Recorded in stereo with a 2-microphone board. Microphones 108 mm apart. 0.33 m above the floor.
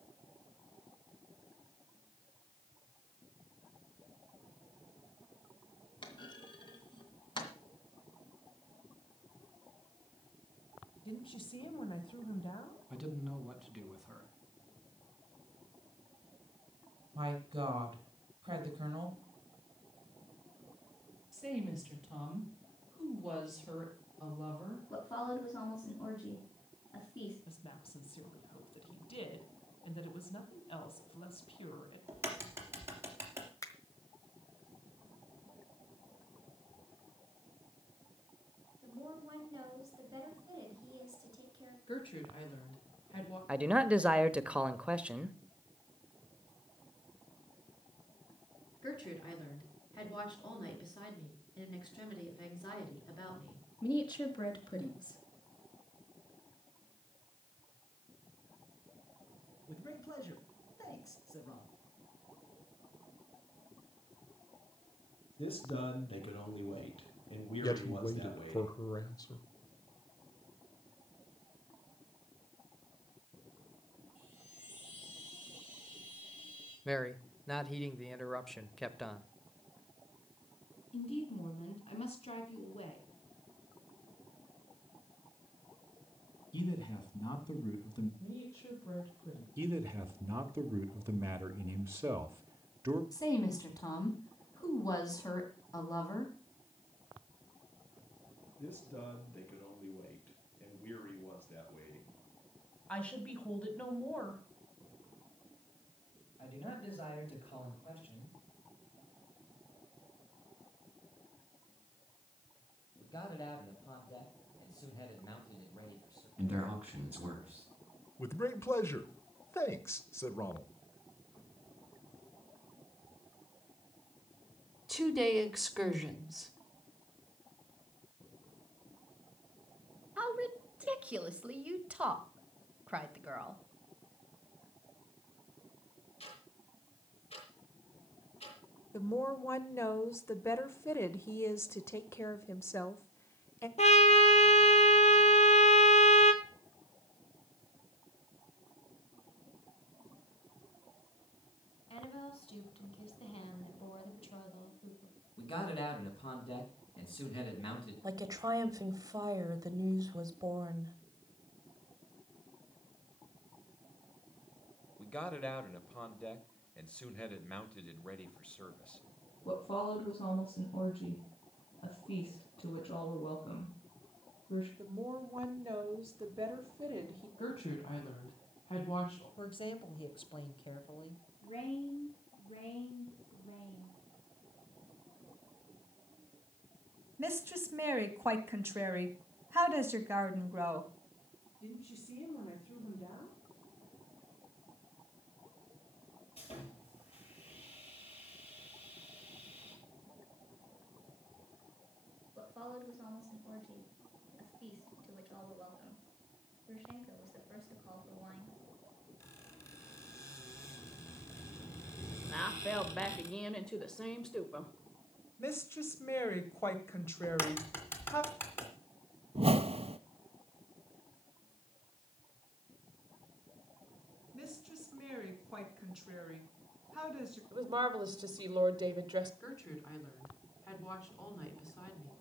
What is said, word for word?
Didn't you see him when I threw him down? I didn't know what to do with her. My God, cried the colonel. Say, Mister Tom, who was her a lover? What followed was almost an orgy, a feast. As Max sincerely hoped that he did, and that it was nothing else if less pure. The more one knows, the better fitted he is to take care of. Gertrude, I learned, had walked. I do not desire to call in question. Gertrude, I learned, had watched all night beside me, in an extremity of anxiety about me. Miniature bread puddings. With great pleasure. Thanks, said Ron. This done, they could only wait, and weary was that way. For her answer. Mary, not heeding the interruption, kept on. Indeed, Mormont, I must drive you away. He that hath not the root of the miniature bread pudding. He that hath not the root of the matter in himself. Dor Say, Mister Tom, who was her a lover? This done, they could only wait, and weary was that waiting. I should behold it no more. I do not desire to call in question. We got it out in the pot deck, and soon had it mounted and ready for service. And their auction is worse. With great pleasure. Thanks, said Ronald. Two-day excursions. How ridiculously you talk, cried the girl. The more one knows, the better fitted he is to take care of himself. And Annabelle stooped and kissed the hand that bore the betrothal of Rupert. We got it out in the pond deck, and soon had it mounted. Like a triumphing fire, the news was born. We got it out in a pond deck, and soon had it mounted and ready for service. What followed was almost an orgy, a feast to which all were welcome. The more one knows, the better fitted he... Gertrude, I learned, had watched... For example, he explained carefully. Rain, rain, rain. Mistress Mary, quite contrary. How does your garden grow? Didn't you see him when I threw him down? What followed was almost an orgy, a feast to which all were welcome. Grushenka was the first to call for wine. I fell back again into the same stupor. Mistress Mary, quite contrary. How... Mistress Mary, quite contrary. How does your... It was marvelous to see Lord David dressed. Gertrude, I learned, had watched all night beside me.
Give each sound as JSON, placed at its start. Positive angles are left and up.
{"t": 6.0, "sound": "a clunk", "side_deg": 50, "distance_m": 2.0}
{"t": 11.1, "sound": "a woman speaking", "side_deg": 55, "distance_m": 2.0}
{"t": 12.9, "sound": "a man speaking", "side_deg": -5, "distance_m": 2.5}
{"t": 17.1, "sound": "a woman speaking", "side_deg": -35, "distance_m": 3.0}
{"t": 21.3, "sound": "a woman speaking", "side_deg": -5, "distance_m": 7.0}
{"t": 24.9, "sound": "a woman speaking", "side_deg": 40, "distance_m": 4.0}
{"t": 27.5, "sound": "a woman speaking", "side_deg": 60, "distance_m": 3.0}
{"t": 32.1, "sound": "a crack", "side_deg": -25, "distance_m": 3.0}
{"t": 33.6, "sound": "a finger snap", "side_deg": 30, "distance_m": 1.4}
{"t": 38.8, "sound": "a woman speaking", "side_deg": -30, "distance_m": 5.5}
{"t": 41.9, "sound": "a woman speaking", "side_deg": 50, "distance_m": 4.5}
{"t": 43.5, "sound": "a man speaking", "side_deg": -10, "distance_m": 0.9}
{"t": 48.8, "sound": "a woman speaking", "side_deg": 45, "distance_m": 5.5}
{"t": 53.8, "sound": "a woman speaking", "side_deg": 45, "distance_m": 3.5}
{"t": 59.7, "sound": "a man speaking", "side_deg": 30, "distance_m": 3.5}
{"t": 65.4, "sound": "a man speaking", "side_deg": 60, "distance_m": 4.0}
{"t": 67.6, "sound": "a man speaking", "side_deg": 35, "distance_m": 1.0}
{"t": 74.2, "sound": "a chime", "side_deg": 70, "distance_m": 8.0}
{"t": 76.8, "sound": "a man speaking", "side_deg": 5, "distance_m": 0.9}
{"t": 80.9, "sound": "a woman speaking", "side_deg": 70, "distance_m": 3.0}
{"t": 86.5, "sound": "a man speaking", "side_deg": 45, "distance_m": 2.5}
{"t": 88.2, "sound": "a woman speaking", "side_deg": 25, "distance_m": 2.5}
{"t": 89.6, "sound": "a man speaking", "side_deg": -25, "distance_m": 1.1}
{"t": 93.1, "sound": "a woman speaking", "side_deg": 35, "distance_m": 3.0}
{"t": 98.6, "sound": "a man speaking", "side_deg": 15, "distance_m": 5.0}
{"t": 102.9, "sound": "a woman speaking", "side_deg": 10, "distance_m": 2.5}
{"t": 106.4, "sound": "a man speaking", "side_deg": 60, "distance_m": 8.5}
{"t": 113.0, "sound": "a man speaking", "side_deg": 35, "distance_m": 2.0}
{"t": 116.4, "sound": "a man speaking", "side_deg": -15, "distance_m": 3.0}
{"t": 118.2, "sound": "a man speaking", "side_deg": 25, "distance_m": 1.2}
{"t": 124.9, "sound": "a woman speaking", "side_deg": 0, "distance_m": 1.6}
{"t": 130.2, "sound": "a woman speaking", "side_deg": -10, "distance_m": 1.5}
{"t": 136.2, "sound": "ticking", "side_deg": 65, "distance_m": 4.5}
{"t": 138.9, "sound": "a woman speaking", "side_deg": 25, "distance_m": 0.9}
{"t": 143.8, "sound": "a trumpet", "side_deg": 85, "distance_m": 1.4}
{"t": 151.9, "sound": "a woman speaking", "side_deg": 65, "distance_m": 3.0}
{"t": 155.4, "sound": "a man speaking", "side_deg": 55, "distance_m": 4.0}
{"t": 158.0, "sound": "a woman speaking", "side_deg": -35, "distance_m": 1.4}
{"t": 165.0, "sound": "a man speaking", "side_deg": 10, "distance_m": 1.5}
{"t": 169.4, "sound": "a woman speaking", "side_deg": 55, "distance_m": 3.5}
{"t": 174.8, "sound": "a woman speaking", "side_deg": -30, "distance_m": 1.4}
{"t": 177.4, "sound": "a woman speaking", "side_deg": 65, "distance_m": 3.0}
{"t": 179.4, "sound": "a woman speaking", "side_deg": 55, "distance_m": 1.7}
{"t": 181.4, "sound": "a woman speaking", "side_deg": 75, "distance_m": 5.0}
{"t": 187.2, "sound": "a woman speaking", "side_deg": -25, "distance_m": 1.8}
{"t": 191.6, "sound": "a woman speaking", "side_deg": 75, "distance_m": 6.5}
{"t": 196.4, "sound": "sawing", "side_deg": 65, "distance_m": 8.0}
{"t": 202.3, "sound": "a woman speaking", "side_deg": -5, "distance_m": 7.0}
{"t": 209.2, "sound": "a squeak", "side_deg": 30, "distance_m": 3.0}
{"t": 212.3, "sound": "a woman speaking", "side_deg": 5, "distance_m": 1.3}
{"t": 215.4, "sound": "a woman speaking", "side_deg": 25, "distance_m": 1.7}
{"t": 217.2, "sound": "a crack", "side_deg": 25, "distance_m": 2.5}
{"t": 219.3, "sound": "a whoosh", "side_deg": -65, "distance_m": 0.7}
{"t": 224.3, "sound": "a woman speaking", "side_deg": -5, "distance_m": 4.0}
{"t": 227.5, "sound": "a woman speaking", "side_deg": -40, "distance_m": 1.7}
{"t": 229.4, "sound": "a woman speaking", "side_deg": 30, "distance_m": 3.5}